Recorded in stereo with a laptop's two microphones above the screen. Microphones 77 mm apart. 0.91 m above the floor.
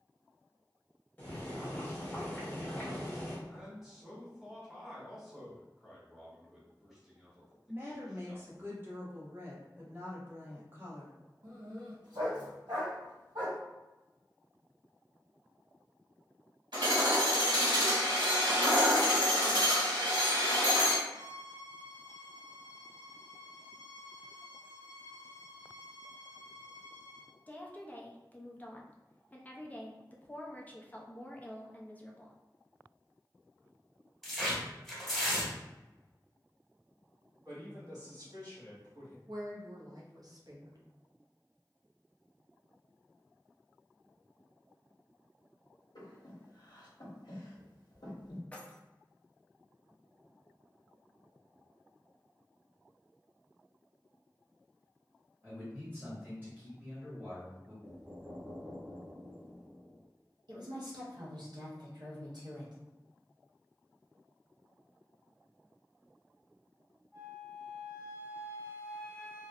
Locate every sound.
1.2 s boiling: 20° left (ahead or behind), 0.7 m
3.5 s a man speaking: 5° right (ahead or behind), 1.4 m
7.7 s a woman speaking: 30° right (ahead or behind), 0.8 m
11.4 s a dog barking: 70° right (ahead or behind), 1.5 m
16.7 s hammering: 75° right (ahead or behind), 1.3 m
21.1 s a violin: 85° right, 0.9 m
27.5 s a woman speaking: 20° left (ahead or behind), 0.5 m
34.2 s tearing paper: centre (ahead or behind), 1.2 m
37.5 s a man speaking: 55° right (ahead or behind), 1.6 m
39.3 s a woman speaking: 55° right (ahead or behind), 0.6 m
46.0 s breathing: 65° left (ahead or behind), 0.9 m
48.5 s keys jangling: 15° left (ahead or behind), 0.5 m
55.4 s a man speaking: 25° right (ahead or behind), 1.3 m
57.8 s knocking: 15° right (ahead or behind), 0.5 m
60.5 s a woman speaking: 65° right (ahead or behind), 1.0 m
67.1 s a flute: 15° left (ahead or behind), 1.1 m